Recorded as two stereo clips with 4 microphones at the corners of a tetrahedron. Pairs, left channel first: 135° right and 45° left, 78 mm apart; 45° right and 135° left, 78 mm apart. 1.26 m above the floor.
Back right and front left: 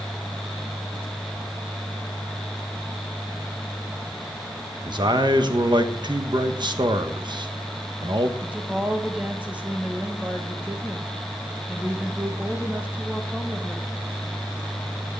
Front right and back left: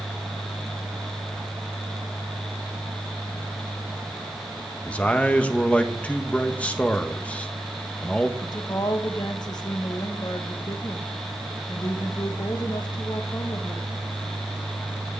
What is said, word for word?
His eyes were like two bright stars, and all he took all the dances Lena Lingard would give him, and even grew old enough to walk home with her.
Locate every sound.
4.8 s a man speaking: 25° left, 1.4 m
8.4 s a woman speaking: 25° right, 1.5 m